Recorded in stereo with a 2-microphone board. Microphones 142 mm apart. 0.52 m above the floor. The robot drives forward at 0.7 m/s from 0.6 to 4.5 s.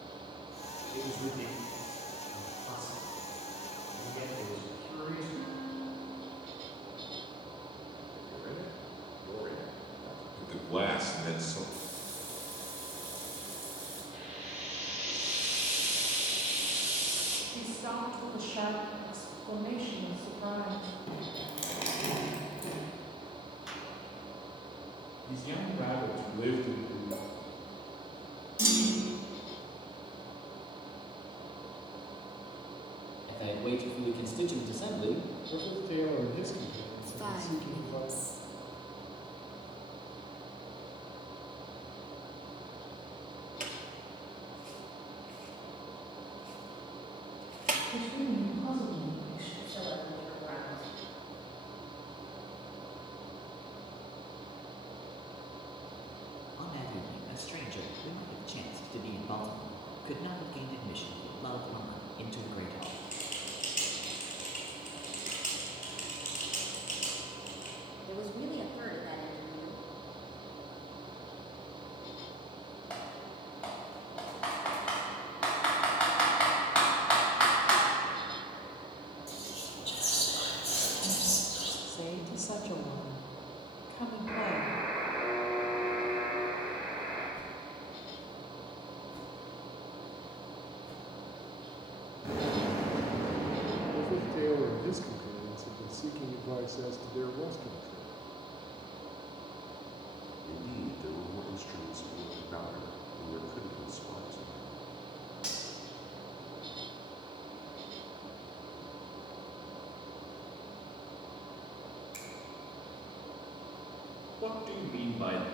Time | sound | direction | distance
0.9 | a man speaking | 60° right (ahead or behind) | 1.9 m
5.3 | a guitar | 45° right (ahead or behind) | 1.4 m
8.2 | a man speaking | 35° right (ahead or behind) | 1.0 m
10.4 | a man speaking | centre (ahead or behind) | 1.9 m
11.7 | a running tap | 60° right (ahead or behind) | 2 m
14.1 | frying | 55° right (ahead or behind) | 2 m
17.5 | a woman speaking | 65° right (ahead or behind) | 1.6 m
21.1 | dripping | 40° left (ahead or behind) | 1.8 m
23.7 | a gunshot | 5° right (ahead or behind) | 1.3 m
25.3 | a man speaking | 30° left (ahead or behind) | 2 m
27.1 | a clink | 50° right (ahead or behind) | 3 m
28.6 | a clunk | 20° right (ahead or behind) | 1.0 m
33.3 | a man speaking | 40° left (ahead or behind) | 1.3 m
35.5 | a man speaking | 45° left (ahead or behind) | 1.0 m
37.0 | a woman speaking | 15° right (ahead or behind) | 0.7 m
43.6 | a squeak | 65° right (ahead or behind) | 1.1 m
47.9 | a woman speaking | 45° right (ahead or behind) | 2 m
49.6 | a woman speaking | centre (ahead or behind) | 3 m
56.6 | a man speaking | 40° left (ahead or behind) | 1.0 m
62.8 | typing on a keyboard | 55° left (ahead or behind) | 2.5 m
68.1 | a woman speaking | 35° right (ahead or behind) | 1.2 m
72.9 | typing on a keyboard | 10° left (ahead or behind) | 2.5 m
79.3 | whispering | 40° left (ahead or behind) | 1.5 m
81.9 | a woman speaking | 40° left (ahead or behind) | 0.9 m
84.3 | a buzzer | 5° right (ahead or behind) | 1.9 m
87.4 | a whoosh | 10° right (ahead or behind) | 1.2 m
92.2 | an explosion | 20° right (ahead or behind) | 2.5 m
93.9 | a man speaking | 20° right (ahead or behind) | 0.7 m
100.5 | a man speaking | 20° left (ahead or behind) | 0.8 m
105.4 | cutlery clinking | 5° right (ahead or behind) | 2.0 m
112.1 | a finger snap | 35° left (ahead or behind) | 1.5 m
114.4 | a man speaking | 45° right (ahead or behind) | 1.6 m